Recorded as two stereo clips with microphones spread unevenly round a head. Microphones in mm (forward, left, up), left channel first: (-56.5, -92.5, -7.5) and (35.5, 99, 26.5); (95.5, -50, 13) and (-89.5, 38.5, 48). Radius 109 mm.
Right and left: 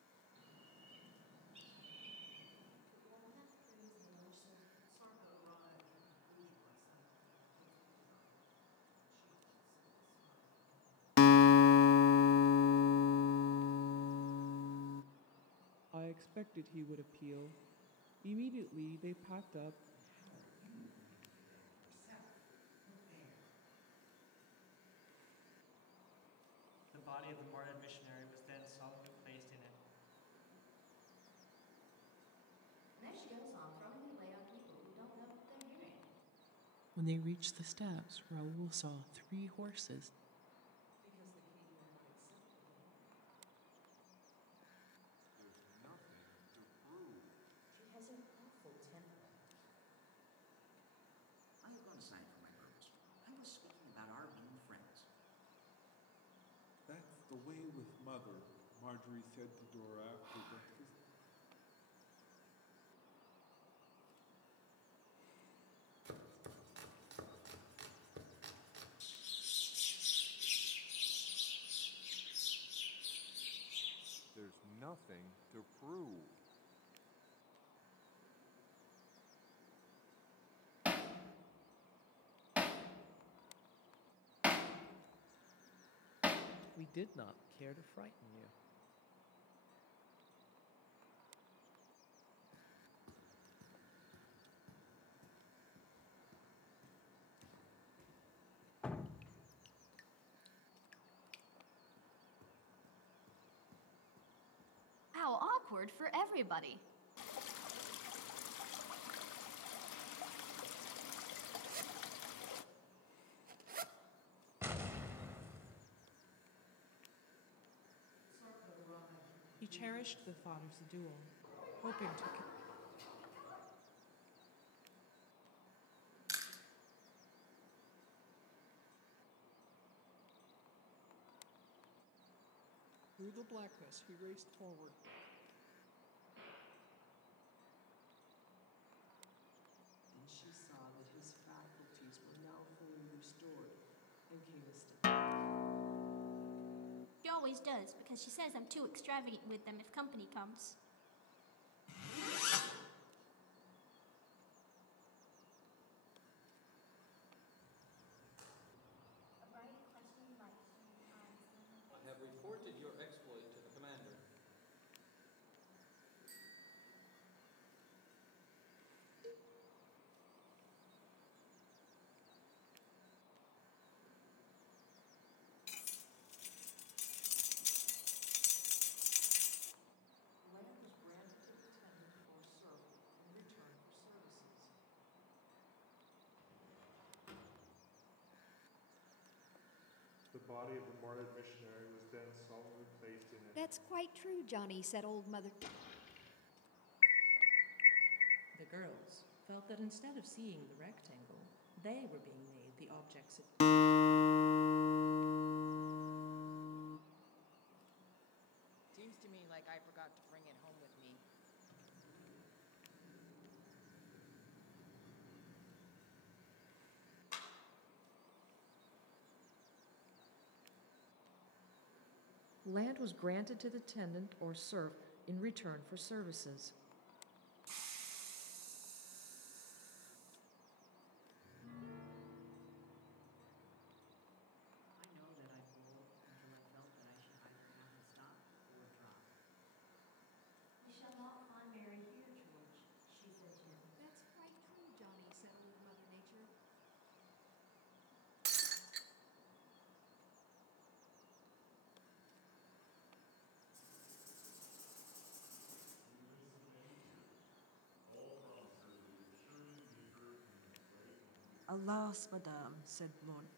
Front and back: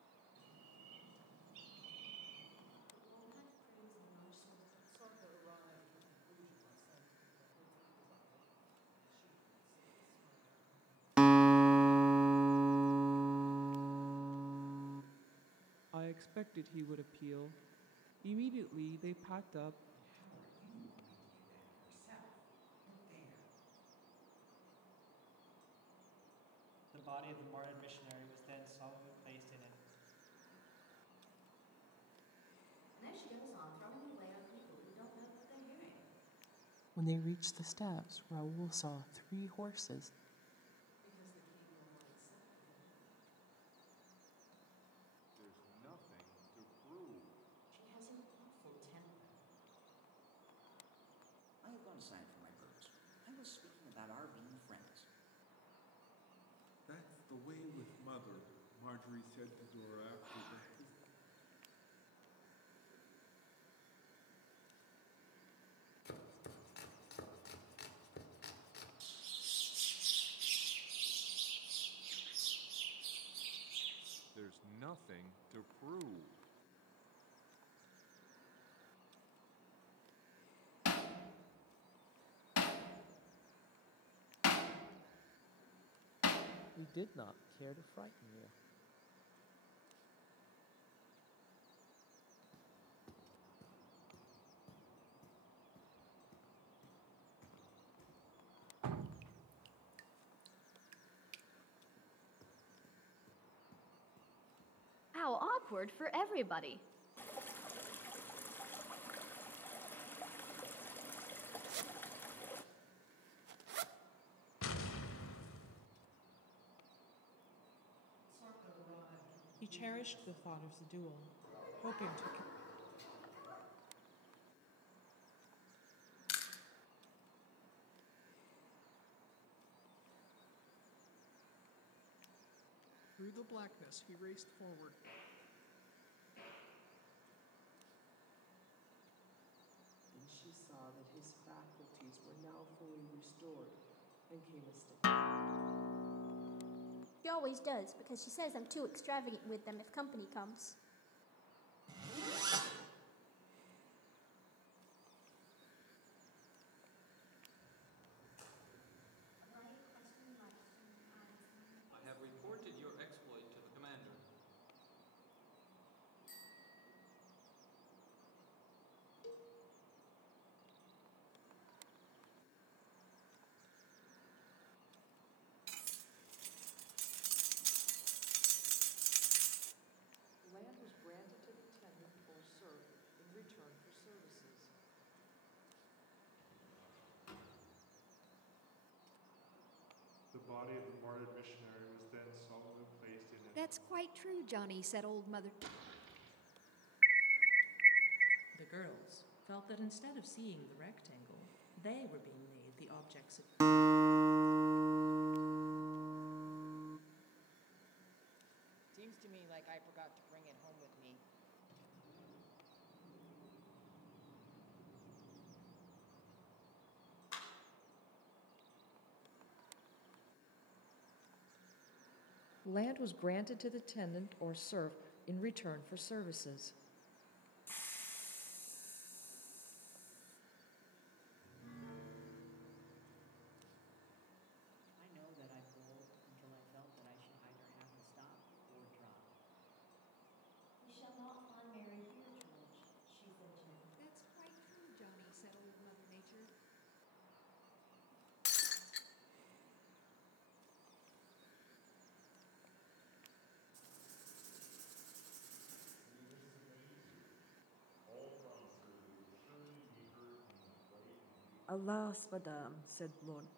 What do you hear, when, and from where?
0.3 s a bird: 130° left, 4.5 m
2.9 s a woman speaking: 5° left, 7 m
4.7 s a man speaking: 85° left, 4.5 m
11.2 s a guitar: 135° right, 0.5 m
15.9 s a woman speaking: 120° left, 0.6 m
19.9 s a woman speaking: 110° left, 9 m
26.9 s a man speaking: 140° right, 4 m
33.0 s a woman speaking: 15° left, 7.5 m
37.0 s a woman speaking: 30° left, 0.5 m
41.0 s a woman speaking: 10° left, 5.5 m
45.4 s a man speaking: 70° left, 2.5 m
47.7 s a woman speaking: 140° left, 4.5 m
51.6 s a man speaking: 90° left, 2.5 m
56.9 s a man speaking: 60° right, 2 m
60.2 s whispering: 60° left, 3 m
66.0 s chopping: 25° left, 1.9 m
69.0 s a bird: straight behind, 3.5 m
74.3 s a man speaking: 150° left, 0.7 m
80.8 s hammering: 20° right, 2 m
86.8 s a man speaking: 85° right, 0.5 m
92.5 s footsteps: 75° left, 3 m; by 98.7 s 10° left, 5.5 m
98.8 s dripping: 160° left, 0.8 m
102.0 s footsteps: 60° left, 4 m; by 104.9 s straight ahead, 3 m
105.1 s a woman speaking: 60° left, 0.7 m
107.2 s dripping: 105° right, 1.2 m
111.6 s a zipper: 115° left, 0.8 m
114.6 s an explosion: 5° right, 1.2 m
118.1 s a man speaking: 95° left, 10 m
119.6 s a woman speaking: 70° right, 1.3 m
121.4 s laughter: 65° right, 5 m
126.3 s chewing: 5° right, 1.8 m
133.2 s a woman speaking: straight ahead, 0.8 m
135.0 s a gunshot: 25° left, 6.5 m
140.1 s a woman speaking: 120° right, 3.5 m
145.0 s a guitar: 55° right, 0.7 m
147.2 s a woman speaking: 50° left, 1.0 m
151.9 s a zipper: 135° right, 3 m
157.6 s a splash: 35° left, 9 m
159.4 s a woman speaking: 20° right, 7 m
161.9 s a man speaking: 135° left, 4 m
166.3 s a bicycle bell: 30° left, 7.5 m
169.2 s a cowbell: 15° left, 2.5 m
175.7 s cutlery clinking: straight behind, 0.7 m
180.4 s a woman speaking: 60° left, 3.5 m
186.4 s a drawer: 15° right, 6.5 m
190.3 s a man speaking: 145° left, 3 m
193.6 s a woman speaking: 160° right, 0.8 m
195.6 s an explosion: 170° right, 4 m
197.0 s an alarm: 110° right, 0.8 m
198.5 s a woman speaking: 10° left, 1.7 m
203.6 s a guitar: 165° right, 0.5 m
208.9 s a woman speaking: 145° right, 1.3 m
211.7 s a sliding door: 85° right, 4.5 m
217.3 s a clap: 60° right, 4 m
222.7 s a woman speaking: 20° left, 0.9 m
227.7 s a hiss: 50° left, 1.9 m
231.4 s a piano: 10° left, 4.5 m
235.0 s a man speaking: 95° left, 2.5 m
240.8 s a woman speaking: 40° left, 6.5 m
244.0 s a woman speaking: 20° left, 1.7 m
248.4 s breaking glass: 20° left, 1.2 m
253.7 s writing: 140° left, 8 m
256.1 s a man speaking: 80° left, 6.5 m
261.7 s a woman speaking: 55° left, 0.7 m